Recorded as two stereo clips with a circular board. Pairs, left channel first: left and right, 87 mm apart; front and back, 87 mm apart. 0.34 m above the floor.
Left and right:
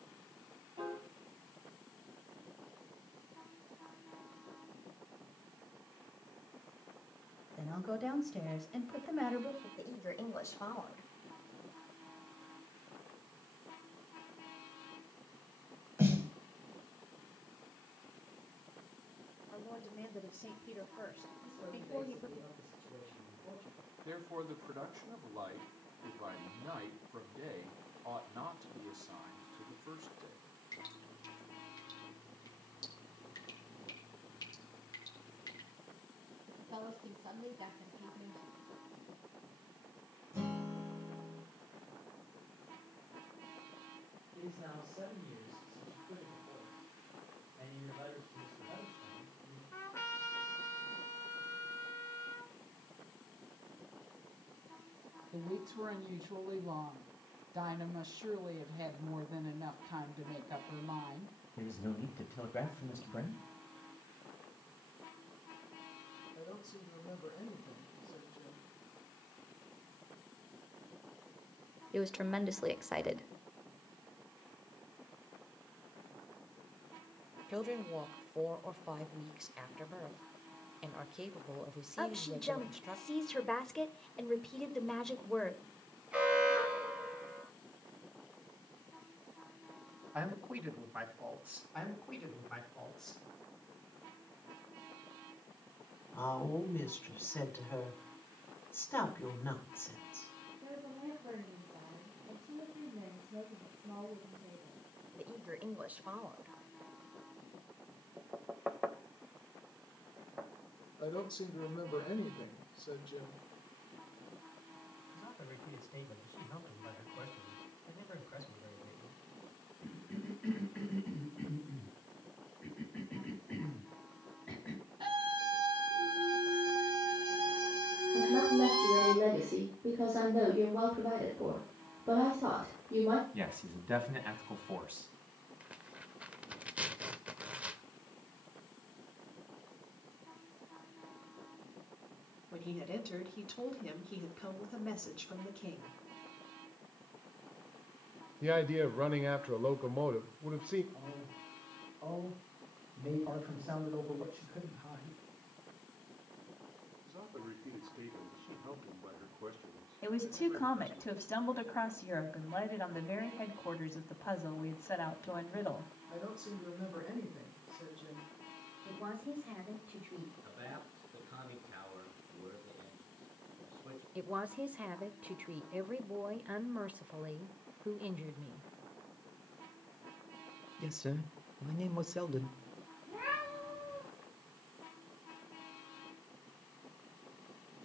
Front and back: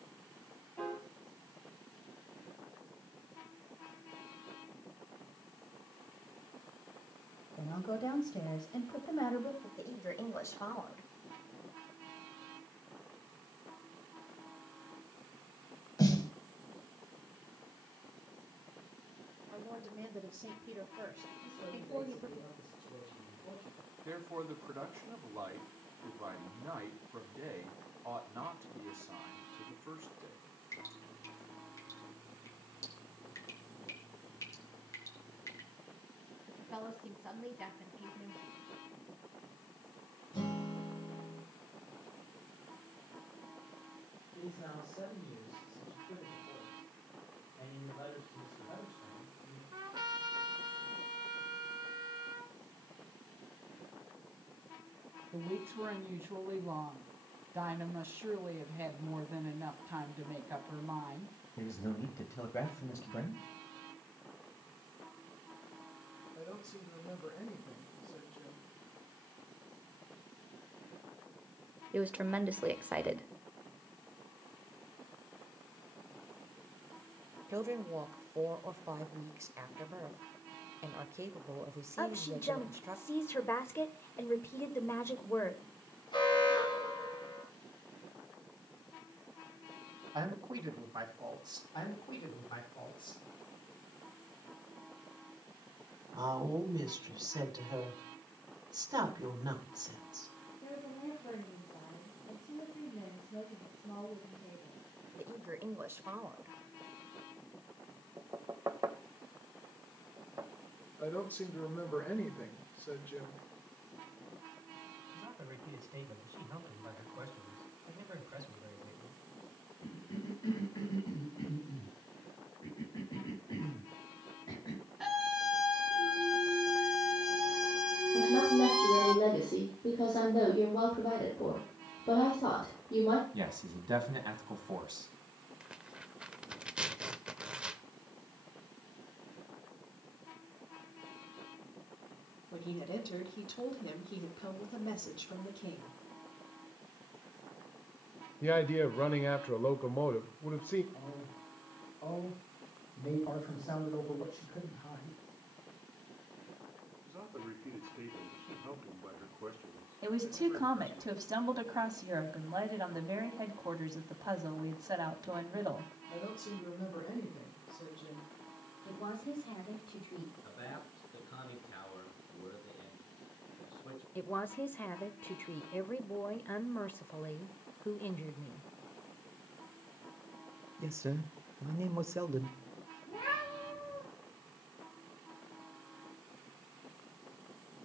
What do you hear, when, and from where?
0.8 s a piano: 75° right, 5.5 m
7.6 s a woman speaking: straight ahead, 1.4 m
9.8 s a woman speaking: 45° left, 2.5 m
16.0 s a snare drum: 35° right, 1.7 m
19.5 s a woman speaking: 140° left, 1.5 m
21.4 s a man speaking: 10° right, 6 m
24.1 s a man speaking: 125° right, 3 m
30.7 s dripping: 50° left, 3 m
36.5 s a woman speaking: 105° right, 2.5 m
40.3 s a guitar: 30° right, 9 m
44.4 s a man speaking: 45° right, 10 m
49.7 s a trumpet: 145° left, 1.9 m
55.3 s a woman speaking: 120° right, 2 m
61.6 s a man speaking: 40° left, 1.7 m
66.3 s a woman speaking: 80° left, 2.5 m
71.9 s a woman speaking: 165° right, 0.8 m
77.5 s a woman speaking: 170° right, 1.2 m
82.0 s a woman speaking: 10° left, 1.2 m
86.1 s an alarm: 15° right, 5.5 m
90.1 s a man speaking: 160° right, 2.5 m
91.7 s a man speaking: 5° left, 4 m
96.1 s a woman speaking: 150° left, 2.5 m
100.6 s a woman speaking: 45° right, 5 m
105.2 s a woman speaking: 145° right, 1.1 m
108.2 s knocking: 165° right, 1.5 m
111.0 s a woman speaking: 70° left, 4.5 m
115.1 s a man speaking: 130° left, 2.5 m
119.8 s a cough: 15° left, 3 m
125.0 s a scream: 95° right, 4.5 m
128.1 s a woman speaking: 35° right, 6 m
133.3 s a man speaking: 160° right, 2 m
135.6 s tearing paper: 130° right, 0.6 m
142.5 s a woman speaking: 10° left, 4 m
148.4 s a man speaking: 35° right, 0.9 m
150.9 s a man speaking: 30° right, 3 m
157.1 s a man speaking: 125° right, 3.5 m
160.0 s a woman speaking: 145° left, 2 m
166.1 s a woman speaking: 10° right, 6 m
168.8 s a woman speaking: 20° right, 6.5 m
170.4 s a man speaking: 45° right, 6.5 m
174.2 s a woman speaking: 40° right, 0.9 m
180.8 s a man speaking: 170° right, 1.0 m
183.1 s a cat meowing: 20° right, 9.5 m